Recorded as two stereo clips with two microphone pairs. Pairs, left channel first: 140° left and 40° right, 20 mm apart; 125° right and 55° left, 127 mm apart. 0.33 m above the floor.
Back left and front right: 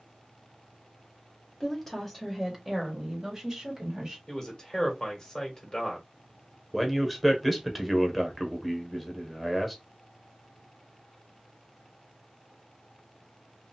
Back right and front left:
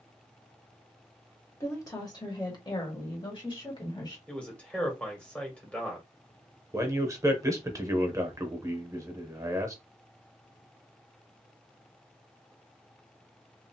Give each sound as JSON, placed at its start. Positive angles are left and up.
{"t": 1.6, "sound": "a woman speaking", "azimuth_deg": -160, "distance_m": 1.4}
{"t": 4.3, "sound": "a man speaking", "azimuth_deg": 160, "distance_m": 1.6}
{"t": 6.7, "sound": "a man speaking", "azimuth_deg": 55, "distance_m": 0.9}